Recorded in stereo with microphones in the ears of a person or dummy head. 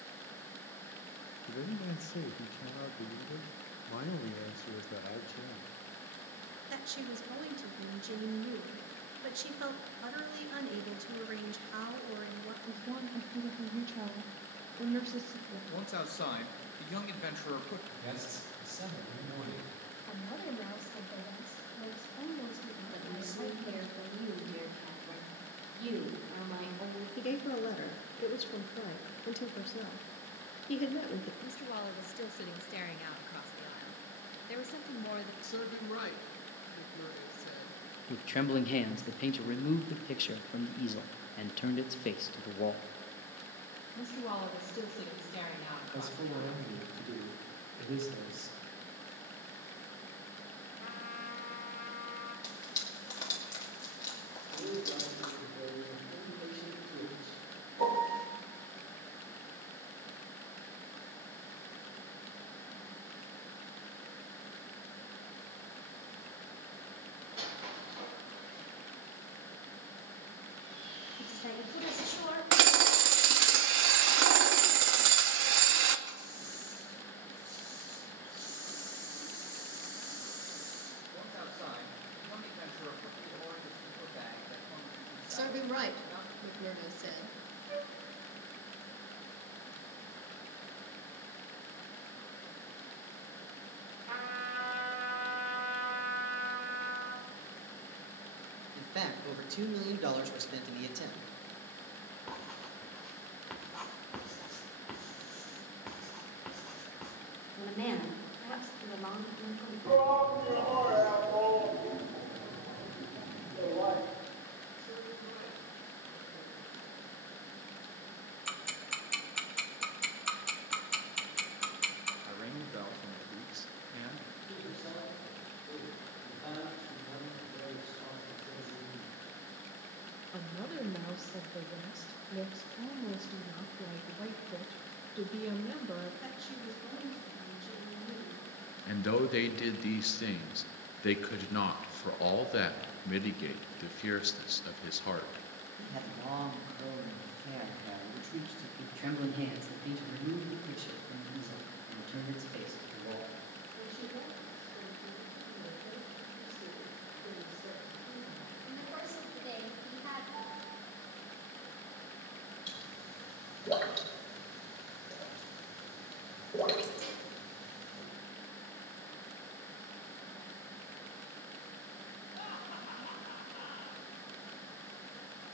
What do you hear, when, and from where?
1.5 s a man speaking: 55° left (ahead or behind), 0.7 m
6.7 s a woman speaking: 70° right (ahead or behind), 1.4 m
12.7 s a woman speaking: 20° right (ahead or behind), 1.4 m
15.7 s a man speaking: 50° left (ahead or behind), 1.0 m
17.9 s a man speaking: 40° right (ahead or behind), 7 m
20.1 s a woman speaking: 20° left (ahead or behind), 1.8 m
22.9 s a woman speaking: 30° right (ahead or behind), 2.5 m
27.2 s a woman speaking: 35° left (ahead or behind), 0.7 m
31.4 s a woman speaking: 40° left (ahead or behind), 0.6 m
35.4 s a woman speaking: 65° left (ahead or behind), 1.2 m
38.1 s a man speaking: 45° left (ahead or behind), 0.6 m
44.0 s a woman speaking: 30° left (ahead or behind), 2.0 m
45.9 s a man speaking: 50° right (ahead or behind), 2.5 m
50.8 s a trumpet: 50° left (ahead or behind), 1.5 m
52.4 s frying: 20° left (ahead or behind), 2.5 m
54.5 s a man speaking: 45° right (ahead or behind), 6.5 m
57.8 s a piano: 65° right (ahead or behind), 5 m
67.3 s a squeak: 25° right (ahead or behind), 3.5 m
71.2 s a woman speaking: 45° left (ahead or behind), 2 m
72.5 s hammering: 65° right (ahead or behind), 0.8 m
76.1 s a running tap: 20° right (ahead or behind), 2.0 m
81.1 s a man speaking: 15° right (ahead or behind), 2.5 m
85.3 s a woman speaking: 70° right (ahead or behind), 1.6 m
87.7 s a flute: 15° right (ahead or behind), 1.8 m
94.1 s a trumpet: 40° right (ahead or behind), 4 m
98.8 s a man speaking: 80° right, 1.6 m
102.3 s writing: centre (ahead or behind), 2 m
107.6 s a woman speaking: 10° left (ahead or behind), 3 m
109.8 s a shout: 25° right (ahead or behind), 3 m
114.8 s a woman speaking: 65° right (ahead or behind), 7 m
118.5 s ticking: centre (ahead or behind), 1.0 m
122.2 s a man speaking: 25° right (ahead or behind), 1.0 m
124.5 s a man speaking: centre (ahead or behind), 5.5 m
130.3 s a woman speaking: 5° right (ahead or behind), 1.2 m
136.2 s a woman speaking: 5° right (ahead or behind), 7 m
138.9 s a man speaking: 55° left (ahead or behind), 0.8 m
145.8 s a man speaking: 30° right (ahead or behind), 2 m
148.8 s a man speaking: 55° right (ahead or behind), 3 m
153.8 s a woman speaking: 45° right (ahead or behind), 3 m
158.7 s a woman speaking: 20° right (ahead or behind), 6.5 m
160.3 s a piano: 60° right (ahead or behind), 8 m
162.7 s a pop: 5° left (ahead or behind), 4.5 m
167.0 s a snare drum: 60° right (ahead or behind), 7.5 m
172.3 s laughter: 45° left (ahead or behind), 2.0 m